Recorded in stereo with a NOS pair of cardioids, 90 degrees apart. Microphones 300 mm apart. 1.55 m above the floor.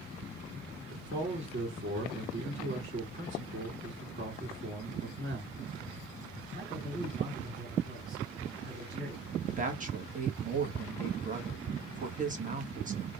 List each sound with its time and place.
0.9 s a man speaking: 40° right, 2.5 m
6.5 s a man speaking: 35° right, 2.5 m
9.5 s a woman speaking: 30° right, 1.4 m